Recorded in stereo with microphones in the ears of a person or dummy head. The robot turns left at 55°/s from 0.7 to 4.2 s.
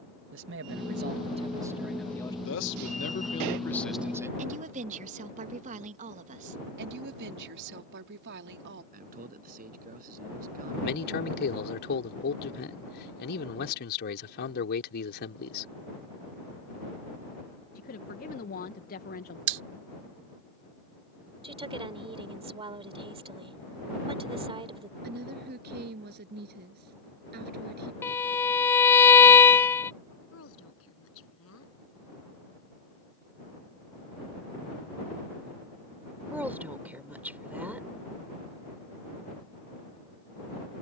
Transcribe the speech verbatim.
This may have been resolved until the storing of the audio. Thus, with never-failing persistence and... And you avenge yourself by reviling all of us. And you avenge yourself by reviling all... I'm told that the sage-grouse is almost gone. Many charming tales are told of old Japan, and even Western stories have found their way to these assemblies. She could have forgiven the want of deferential... She took it unheeding and swallowed it hastily. Went to the side of the... Another who came was Admetus. Afterward he... Girls don't care much for that. Girls don't care much for that.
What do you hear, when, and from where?
0.3 s a man speaking: 110° right; by 2.4 s 160° left
2.5 s a man speaking: 85° left; by 4.3 s 10° right
4.4 s a woman speaking: 40° right (ahead or behind)
6.8 s a woman speaking: 65° right (ahead or behind)
8.9 s a man speaking: 45° right (ahead or behind)
10.8 s a man speaking: 65° left (ahead or behind)
17.8 s a woman speaking: 45° left (ahead or behind)
19.5 s a pop: 75° right (ahead or behind)
21.4 s a woman speaking: 25° right (ahead or behind)
25.0 s a woman speaking: 55° right (ahead or behind)
28.0 s a violin: 15° left (ahead or behind)
30.3 s a woman speaking: 85° left
36.3 s a woman speaking: 10° right (ahead or behind)